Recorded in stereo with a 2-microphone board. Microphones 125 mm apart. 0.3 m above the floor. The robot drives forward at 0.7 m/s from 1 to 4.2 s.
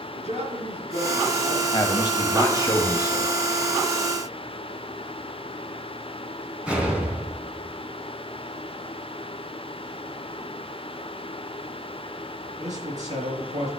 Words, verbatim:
Adams did not show himself. This would settle the question.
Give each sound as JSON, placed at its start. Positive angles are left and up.
{"t": 0.1, "sound": "a man speaking", "side_deg": -70, "distance_m": 5.5}
{"t": 1.7, "sound": "a man speaking", "side_deg": 40, "distance_m": 1.5}
{"t": 6.7, "sound": "an explosion", "side_deg": -10, "distance_m": 3.0}
{"t": 12.6, "sound": "a man speaking", "side_deg": -75, "distance_m": 5.5}